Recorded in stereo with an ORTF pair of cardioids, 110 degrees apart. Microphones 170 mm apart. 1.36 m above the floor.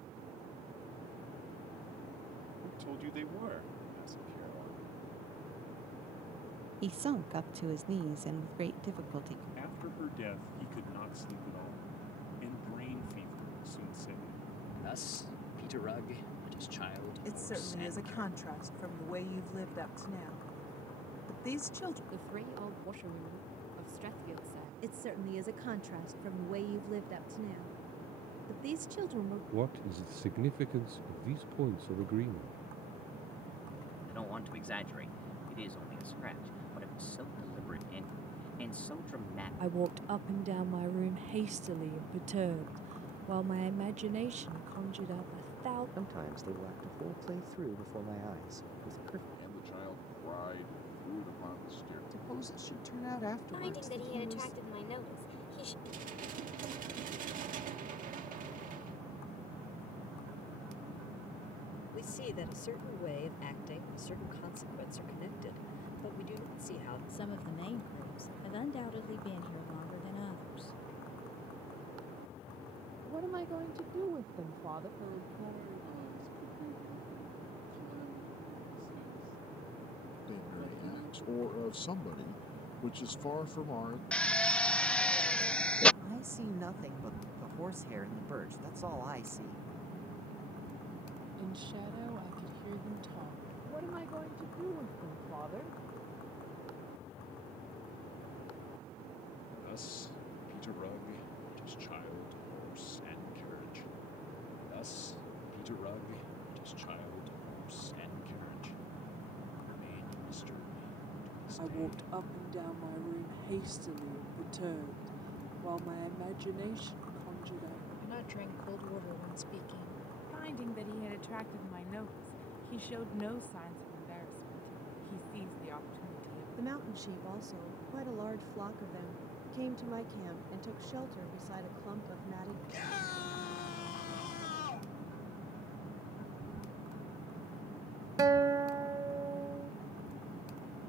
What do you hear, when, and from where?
2.6 s a man speaking: 50° right
6.8 s a woman speaking: 35° right
9.6 s a man speaking: 55° left
14.8 s a man speaking: 65° left
17.2 s a woman speaking: 15° left
22.1 s a woman speaking: 50° right
24.8 s a woman speaking: 50° right
29.5 s a man speaking: 60° right
34.1 s a man speaking: 10° left
39.6 s a woman speaking: 45° right
46.0 s a man speaking: 20° right
49.3 s a man speaking: 30° left
52.1 s a woman speaking: 20° left
53.5 s a woman speaking: 35° left
55.9 s dishes clattering: 55° right
61.9 s a man speaking: 55° left
67.1 s a woman speaking: 35° left
73.0 s a woman speaking: 20° right
75.0 s a woman speaking: 55° right
80.3 s a man speaking: 30° left
84.1 s a drill: 5° left
86.0 s a man speaking: 15° right
91.4 s a woman speaking: 25° right
93.6 s a woman speaking: 10° right
99.5 s a man speaking: 55° left
104.6 s a man speaking: 45° left
111.6 s a woman speaking: 25° right
118.0 s a woman speaking: 55° left
120.3 s a woman speaking: 10° left
126.6 s a woman speaking: 20° right
132.7 s a scream: 65° left
138.2 s a guitar: 20° right